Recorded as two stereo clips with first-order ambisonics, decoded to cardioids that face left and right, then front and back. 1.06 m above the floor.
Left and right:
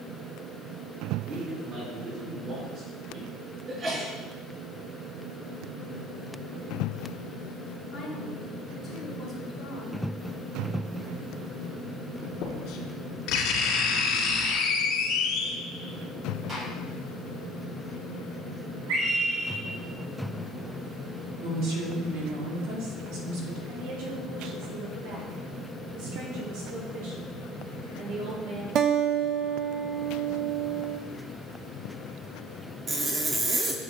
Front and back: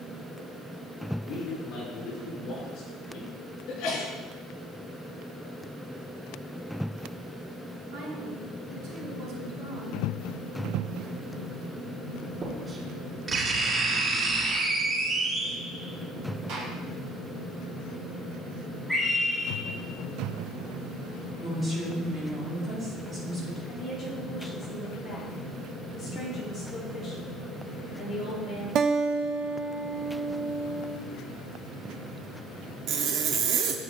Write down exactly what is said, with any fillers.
Monsieur, may you run with us? Asked Miss Wood. At the edge of the bushes, he looked back. The stranger was still fishing, and the old man.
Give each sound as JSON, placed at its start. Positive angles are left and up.
{"t": 1.3, "sound": "a man speaking", "azimuth_deg": -40, "distance_m": 2.5}
{"t": 3.7, "sound": "a sneeze", "azimuth_deg": -30, "distance_m": 4.0}
{"t": 7.9, "sound": "a woman speaking", "azimuth_deg": -175, "distance_m": 3.0}
{"t": 12.4, "sound": "writing", "azimuth_deg": 115, "distance_m": 2.5}
{"t": 16.5, "sound": "a gunshot", "azimuth_deg": -155, "distance_m": 2.5}
{"t": 18.9, "sound": "a scream", "azimuth_deg": -90, "distance_m": 1.8}
{"t": 21.4, "sound": "a woman speaking", "azimuth_deg": -110, "distance_m": 2.5}
{"t": 23.7, "sound": "a woman speaking", "azimuth_deg": -80, "distance_m": 3.0}
{"t": 28.8, "sound": "a guitar", "azimuth_deg": -135, "distance_m": 0.7}
{"t": 32.9, "sound": "a zipper", "azimuth_deg": -155, "distance_m": 0.7}